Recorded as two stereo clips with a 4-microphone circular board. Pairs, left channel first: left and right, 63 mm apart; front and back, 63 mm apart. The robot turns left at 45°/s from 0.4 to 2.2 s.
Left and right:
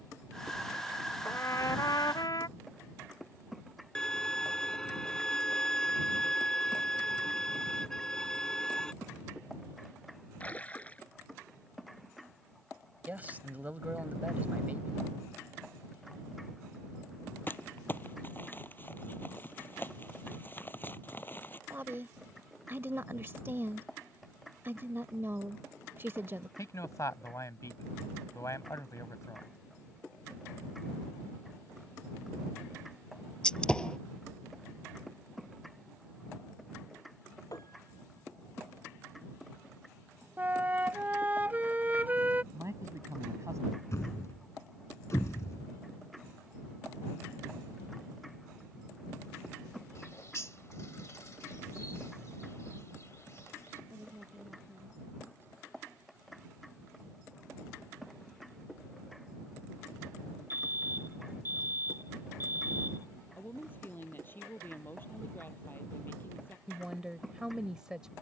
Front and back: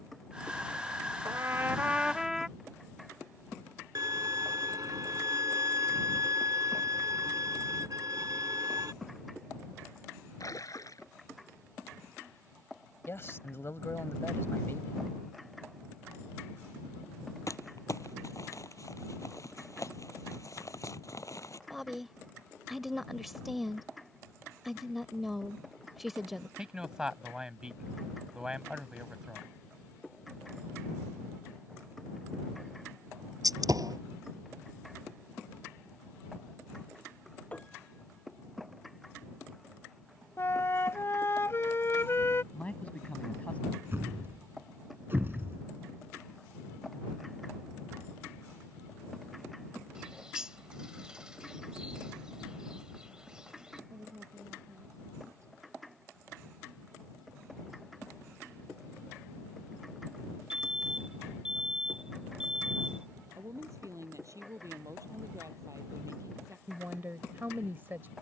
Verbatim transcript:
Yes, and the little girl on the bed is my baby. Bobby, I did not understand. I did not know. She said gently. Take no thought, though I am beaten, though I am utterly overthrown. Mike was becoming accustomed. A woman's feeling that she will be emotionally gratified by making sex. He wondered how many such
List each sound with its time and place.
1.2 s a trumpet: 140° left; by 2.5 s 95° left
4.0 s a violin: 170° left
10.4 s a splash: 25° left
13.1 s a man speaking: 35° right
17.5 s crumpling: 30° left
21.7 s a woman speaking: 95° right
26.6 s a man speaking: 105° left
33.4 s a gunshot: 165° left
37.5 s a piano: 70° left
40.4 s a flute: 35° right
42.5 s a man speaking: 65° right
43.9 s a thud: 130° left
50.0 s a bird: 105° left
53.9 s a woman speaking: 145° right
60.5 s a fire alarm: 105° left
63.4 s a woman speaking: 145° left
66.7 s a woman speaking: 160° right